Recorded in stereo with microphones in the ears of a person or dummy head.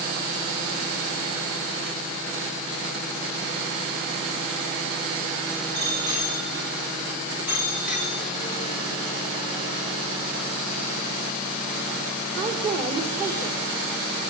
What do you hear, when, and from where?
5.7 s a bicycle bell: 25° right (ahead or behind), 5.5 m; by 9.2 s 25° left (ahead or behind), 3 m
12.3 s a woman speaking: 55° right (ahead or behind), 4.5 m